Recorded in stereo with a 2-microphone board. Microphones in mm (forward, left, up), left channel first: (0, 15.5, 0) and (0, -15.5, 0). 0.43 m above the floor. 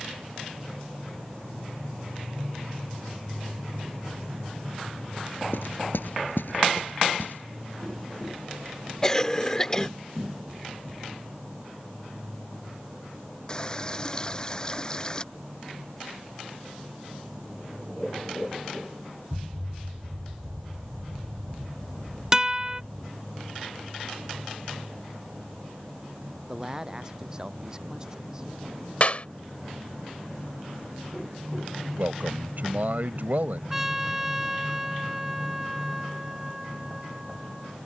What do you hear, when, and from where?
5.5 s knocking: 80° left
9.0 s a cough: 20° left (ahead or behind)
13.5 s a running tap: 25° left (ahead or behind)
19.3 s an explosion: 10° right (ahead or behind)
22.3 s a guitar: 20° right (ahead or behind)
26.5 s a man speaking: 20° right (ahead or behind)
29.0 s a clap: 45° left (ahead or behind)
32.0 s a man speaking: 60° right (ahead or behind)
33.7 s a trumpet: 10° right (ahead or behind)